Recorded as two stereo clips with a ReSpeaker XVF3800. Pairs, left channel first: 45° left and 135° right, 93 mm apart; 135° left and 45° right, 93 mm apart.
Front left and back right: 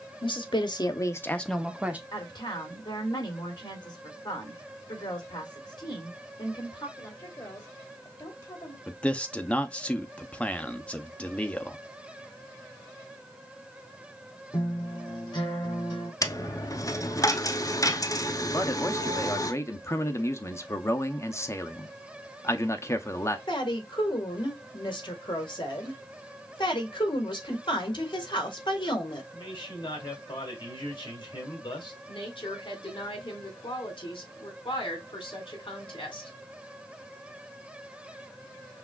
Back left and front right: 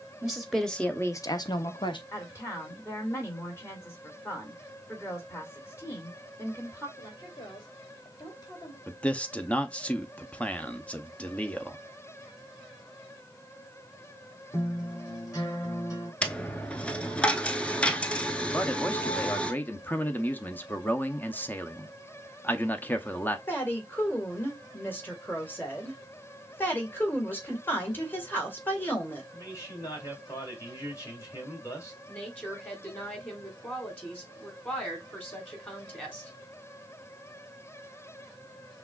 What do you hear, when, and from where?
0.2 s a woman speaking: 35° left, 1.1 m; by 2.0 s 155° left, 1.0 m
2.1 s a woman speaking: 75° left, 2 m
7.0 s a woman speaking: 95° left, 2.5 m
8.9 s a man speaking: 90° left, 0.5 m
14.5 s a guitar: 85° left, 2.5 m
16.2 s a dropped coin: 65° left, 0.7 m
18.5 s a man speaking: 80° left, 0.7 m
23.5 s a woman speaking: 70° left, 1.7 m
29.3 s a man speaking: 80° left, 2.5 m
32.1 s a woman speaking: 60° left, 2.5 m